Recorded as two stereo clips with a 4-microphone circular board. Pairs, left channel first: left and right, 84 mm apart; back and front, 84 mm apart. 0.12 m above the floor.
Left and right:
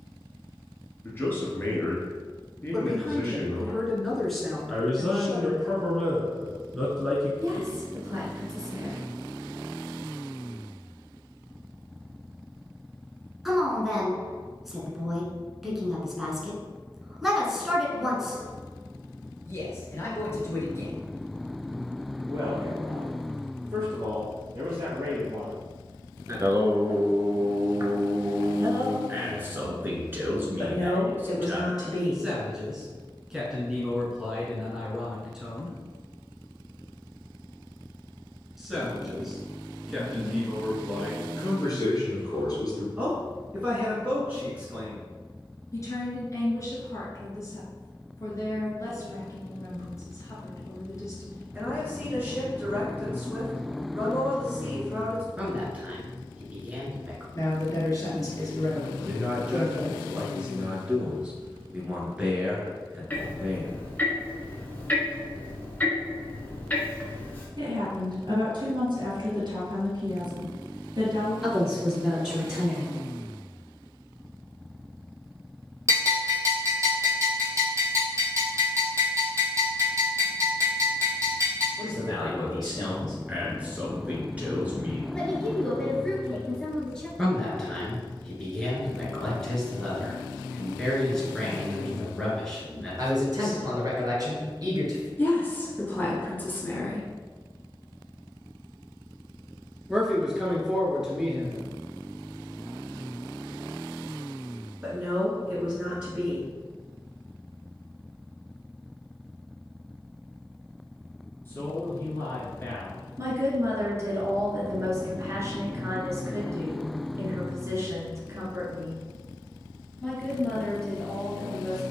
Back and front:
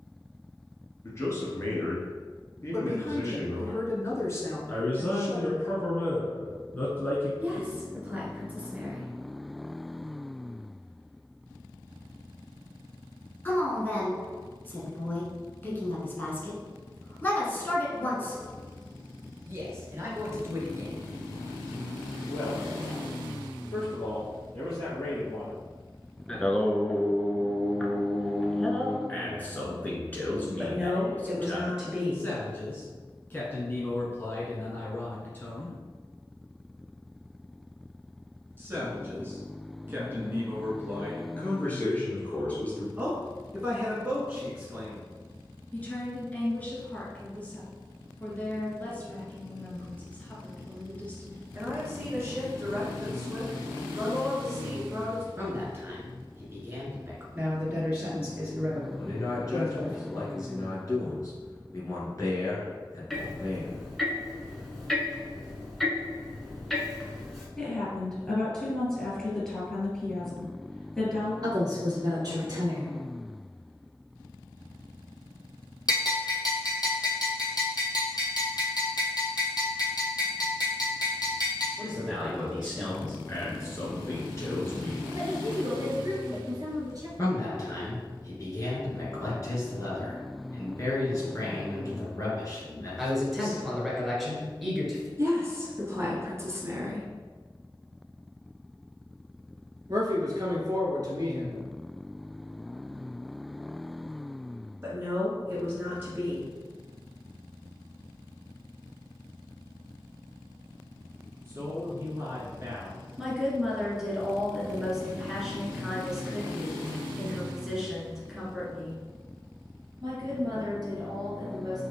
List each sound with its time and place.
1.1 s a man speaking: 145° left, 1.7 m
2.7 s a woman speaking: 175° left, 1.2 m
4.7 s a man speaking: 170° left, 1.1 m
7.4 s a woman speaking: 65° right, 1.6 m
13.4 s a woman speaking: 175° right, 1.1 m
19.4 s a man speaking: 45° left, 1.5 m
22.3 s a man speaking: 140° right, 1.8 m
26.3 s singing: 105° right, 0.7 m
29.1 s a man speaking: 130° right, 1.4 m
30.6 s a woman speaking: 80° left, 2.0 m
32.1 s a man speaking: 160° right, 1.1 m
38.6 s a man speaking: 10° right, 1.5 m
41.3 s a man speaking: 115° left, 1.7 m
43.0 s a man speaking: 50° right, 1.1 m
45.7 s a woman speaking: 115° left, 1.5 m
51.5 s a woman speaking: 35° right, 1.9 m
55.4 s a man speaking: 30° right, 1.4 m
57.4 s a man speaking: 65° left, 1.4 m
59.0 s a man speaking: 165° right, 1.7 m
63.1 s ticking: 95° left, 1.1 m
67.6 s a woman speaking: 100° right, 2.0 m
71.4 s a woman speaking: 10° right, 1.6 m
75.9 s a bell: 145° right, 1.3 m
81.8 s a man speaking: 75° left, 1.8 m
83.3 s a man speaking: 155° right, 1.6 m
85.1 s a woman speaking: 10° left, 1.9 m
87.2 s a man speaking: 170° left, 1.7 m
93.0 s a man speaking: 90° right, 1.8 m
95.2 s a woman speaking: 35° left, 1.4 m
99.9 s a man speaking: 10° right, 1.6 m
104.8 s a woman speaking: 25° right, 1.4 m
111.5 s a man speaking: 40° left, 1.3 m
113.2 s a woman speaking: 80° right, 1.3 m
120.0 s a woman speaking: 5° left, 1.8 m